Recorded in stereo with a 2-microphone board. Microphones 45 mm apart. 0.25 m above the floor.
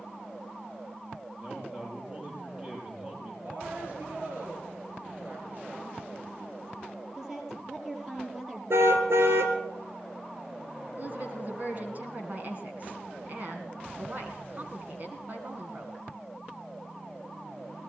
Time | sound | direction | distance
1.4 | a man speaking | 25° right (ahead or behind) | 7 m
3.4 | a woman speaking | 45° right (ahead or behind) | 4 m
7.2 | a woman speaking | 10° right (ahead or behind) | 5.5 m
8.7 | a car horn | 80° right | 2 m
11.0 | a woman speaking | 40° right (ahead or behind) | 2 m